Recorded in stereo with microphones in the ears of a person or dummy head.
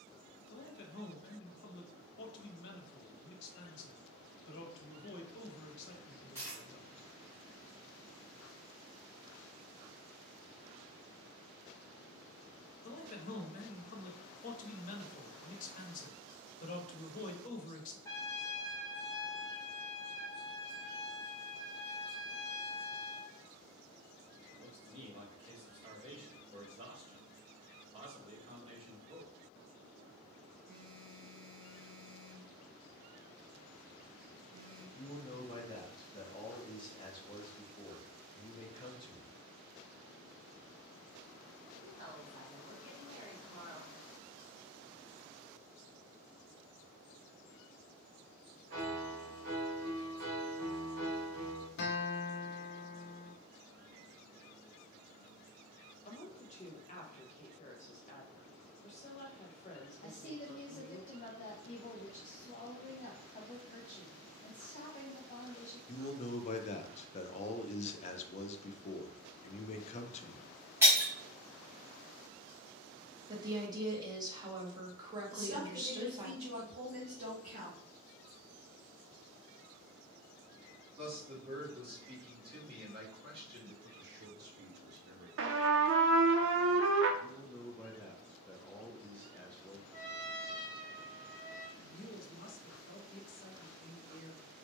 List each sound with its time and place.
0.5 s a man speaking: 60° left (ahead or behind), 0.9 m
6.3 s a dropped coin: 10° right (ahead or behind), 1.8 m
12.8 s a man speaking: 45° left (ahead or behind), 0.9 m
18.1 s a trumpet: 15° left (ahead or behind), 0.8 m
24.5 s a man speaking: 35° right (ahead or behind), 1.3 m
30.6 s a phone buzzing: 50° right (ahead or behind), 1.7 m
34.9 s a man speaking: 25° left (ahead or behind), 1.1 m
41.8 s a woman speaking: 40° right (ahead or behind), 1.2 m
48.7 s a piano: 40° right (ahead or behind), 0.9 m
51.8 s a guitar: 60° left (ahead or behind), 0.7 m
56.0 s a woman speaking: 35° left (ahead or behind), 1.0 m
60.0 s a woman speaking: 35° left (ahead or behind), 1.1 m
65.9 s a man speaking: 35° left (ahead or behind), 0.5 m
70.8 s breaking glass: 15° right (ahead or behind), 1.3 m
73.3 s a woman speaking: 25° right (ahead or behind), 1.1 m
75.3 s a woman speaking: 55° right (ahead or behind), 1.5 m
81.0 s a man speaking: 30° right (ahead or behind), 1.8 m
83.8 s a man speaking: 55° right (ahead or behind), 0.9 m
85.4 s a trumpet: 70° right (ahead or behind), 0.5 m
87.2 s a man speaking: 10° left (ahead or behind), 0.5 m
89.9 s a trumpet: 5° right (ahead or behind), 1.7 m
91.8 s a woman speaking: 45° left (ahead or behind), 0.7 m